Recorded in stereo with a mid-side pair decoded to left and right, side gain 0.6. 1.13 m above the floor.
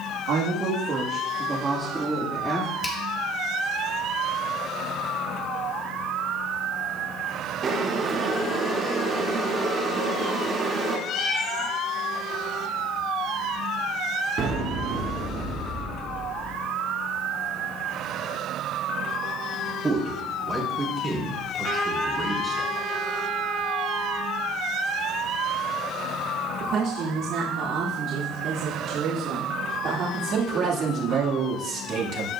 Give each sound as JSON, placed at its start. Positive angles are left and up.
{"t": 0.3, "sound": "a woman speaking", "azimuth_deg": -65, "distance_m": 1.4}
{"t": 2.8, "sound": "a finger snap", "azimuth_deg": 30, "distance_m": 1.4}
{"t": 7.6, "sound": "boiling", "azimuth_deg": -30, "distance_m": 2.0}
{"t": 11.1, "sound": "a cat meowing", "azimuth_deg": 60, "distance_m": 3.0}
{"t": 14.4, "sound": "an explosion", "azimuth_deg": -40, "distance_m": 4.0}
{"t": 19.8, "sound": "a man speaking", "azimuth_deg": -20, "distance_m": 3.0}
{"t": 21.6, "sound": "a trumpet", "azimuth_deg": -20, "distance_m": 3.5}
{"t": 26.6, "sound": "a woman speaking", "azimuth_deg": -50, "distance_m": 2.5}
{"t": 30.3, "sound": "a man speaking", "azimuth_deg": -45, "distance_m": 1.7}